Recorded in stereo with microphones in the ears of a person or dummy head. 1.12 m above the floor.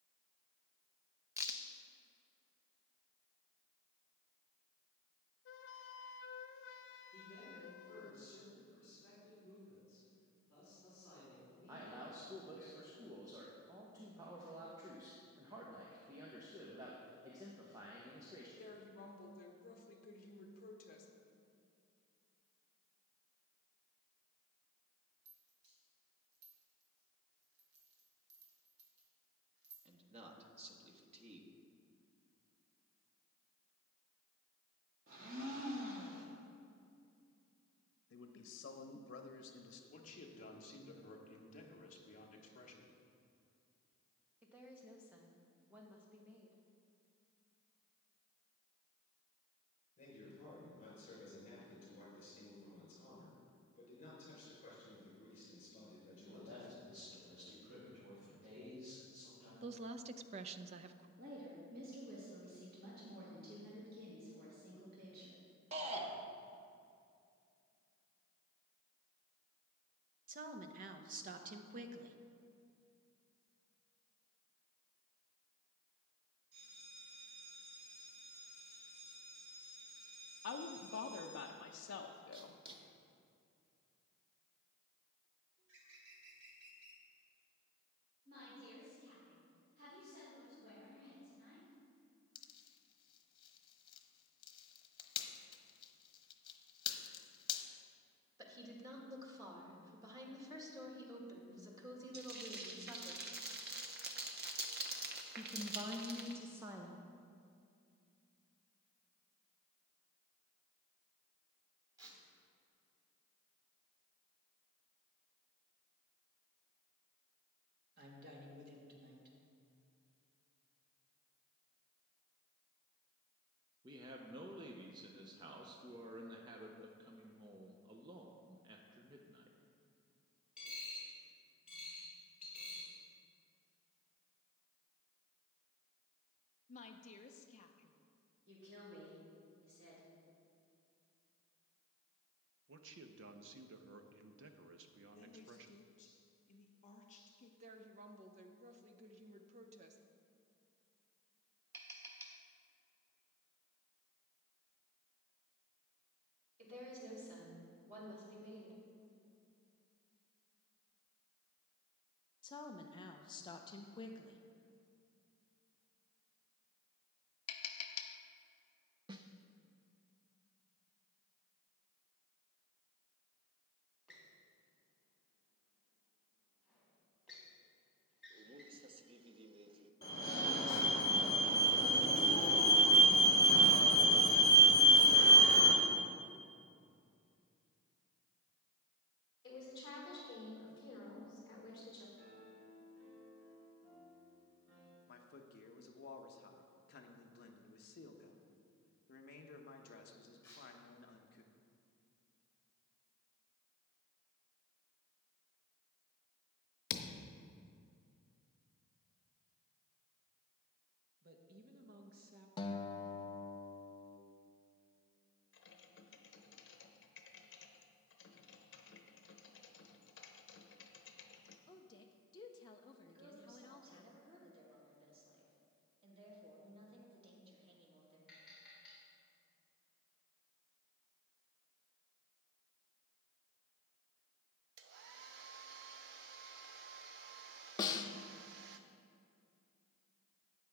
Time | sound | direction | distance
1.4 | a crack | 15° right (ahead or behind) | 0.6 m
5.5 | a flute | 70° left (ahead or behind) | 0.6 m
7.1 | a man speaking | 15° left (ahead or behind) | 4 m
11.7 | a man speaking | 15° right (ahead or behind) | 1.1 m
18.6 | a woman speaking | 45° left (ahead or behind) | 1.3 m
25.2 | a rattle | 60° right (ahead or behind) | 1.7 m
29.9 | a man speaking | 40° right (ahead or behind) | 1.5 m
35.1 | a blender | 55° right (ahead or behind) | 2 m
38.1 | a man speaking | 80° left | 0.8 m
39.9 | a man speaking | 40° left (ahead or behind) | 1.3 m
44.4 | a woman speaking | 5° right (ahead or behind) | 1.2 m
50.0 | a man speaking | 40° left (ahead or behind) | 4.5 m
56.2 | a man speaking | 80° right | 3.5 m
59.6 | a woman speaking | 40° right (ahead or behind) | 0.5 m
61.2 | a woman speaking | 60° right (ahead or behind) | 1.9 m
65.7 | a shout | 40° right (ahead or behind) | 1.7 m
70.3 | a woman speaking | 50° right (ahead or behind) | 0.8 m
76.5 | a bell | 80° right | 4 m
80.4 | a woman speaking | 80° left | 0.6 m
82.3 | writing | 30° right (ahead or behind) | 1.3 m
85.6 | a bird | 80° right | 1.6 m
88.2 | a woman speaking | 55° right (ahead or behind) | 3.5 m
92.3 | a pop | 25° left (ahead or behind) | 1.0 m
98.4 | a woman speaking | 25° right (ahead or behind) | 1.9 m
102.1 | frying | 55° right (ahead or behind) | 0.7 m
105.4 | a woman speaking | 20° right (ahead or behind) | 0.6 m
112.0 | tearing paper | 25° right (ahead or behind) | 2.5 m
118.0 | a man speaking | 60° right (ahead or behind) | 2 m
123.8 | a man speaking | 25° right (ahead or behind) | 0.6 m
130.6 | a dropped coin | 5° right (ahead or behind) | 3.5 m
136.7 | a woman speaking | 35° left (ahead or behind) | 0.7 m
138.5 | a woman speaking | 75° right (ahead or behind) | 3.5 m
142.7 | a man speaking | 75° right (ahead or behind) | 0.8 m
145.2 | a woman speaking | 40° left (ahead or behind) | 0.7 m
147.6 | a woman speaking | 40° right (ahead or behind) | 0.7 m
151.7 | tapping | 15° right (ahead or behind) | 1.5 m
156.6 | a woman speaking | 50° right (ahead or behind) | 4 m
162.4 | a woman speaking | 25° left (ahead or behind) | 0.6 m
167.5 | tapping | 25° left (ahead or behind) | 0.7 m
169.1 | a snare drum | 25° right (ahead or behind) | 0.5 m
174.1 | a squeak | centre (ahead or behind) | 2.5 m
178.3 | a man speaking | 30° right (ahead or behind) | 0.6 m
180.0 | a fire alarm | 15° left (ahead or behind) | 2 m
189.4 | a woman speaking | 25° left (ahead or behind) | 3.5 m
192.2 | a piano | 65° right (ahead or behind) | 3 m
195.1 | a man speaking | 50° left (ahead or behind) | 1.0 m
200.4 | tearing paper | 15° left (ahead or behind) | 2.5 m
206.9 | a thud | 60° left (ahead or behind) | 0.9 m
211.2 | a woman speaking | 60° right (ahead or behind) | 1.3 m
212.6 | a guitar | 25° left (ahead or behind) | 0.6 m
215.5 | typing on a keyboard | 60° left (ahead or behind) | 1.0 m
221.7 | a woman speaking | 20° left (ahead or behind) | 0.6 m
223.1 | a woman speaking | 35° right (ahead or behind) | 1.9 m
228.3 | tapping | 5° right (ahead or behind) | 3.5 m
234.8 | a hair dryer | 60° right (ahead or behind) | 0.5 m
237.8 | a snare drum | 20° left (ahead or behind) | 0.7 m